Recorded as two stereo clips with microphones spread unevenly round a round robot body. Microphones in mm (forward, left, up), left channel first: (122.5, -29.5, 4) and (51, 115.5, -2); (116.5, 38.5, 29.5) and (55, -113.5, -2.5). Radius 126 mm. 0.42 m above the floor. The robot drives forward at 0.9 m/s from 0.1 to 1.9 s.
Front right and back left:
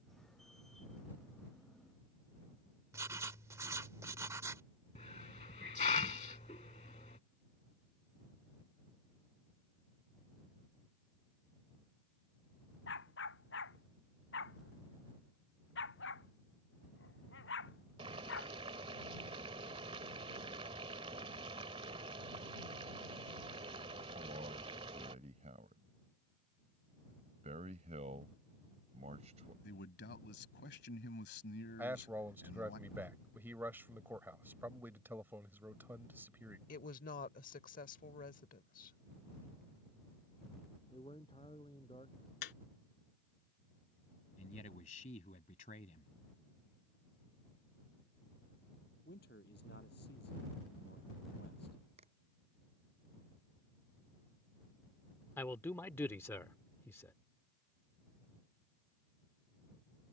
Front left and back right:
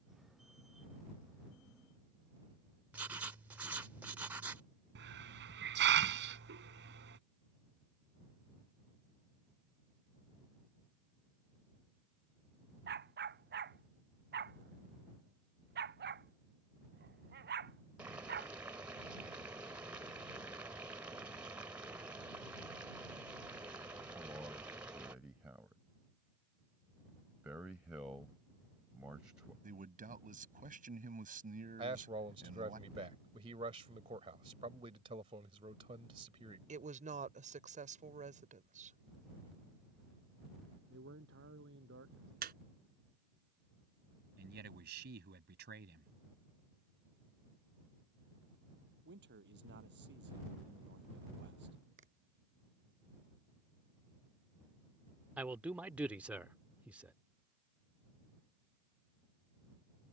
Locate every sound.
2.9 s writing: straight behind
5.0 s a hiss: 130° right
12.9 s a dog barking: 100° right
18.0 s boiling: 175° left
24.1 s a man speaking: 170° left
29.6 s a man speaking: 80° right
31.8 s a man speaking: 165° right
36.7 s a woman speaking: 100° right
40.9 s a man speaking: 135° right
42.4 s a squeak: 80° right
44.4 s a man speaking: 120° right
49.0 s a man speaking: 115° right
52.0 s a finger snap: 175° right
55.4 s a man speaking: 115° right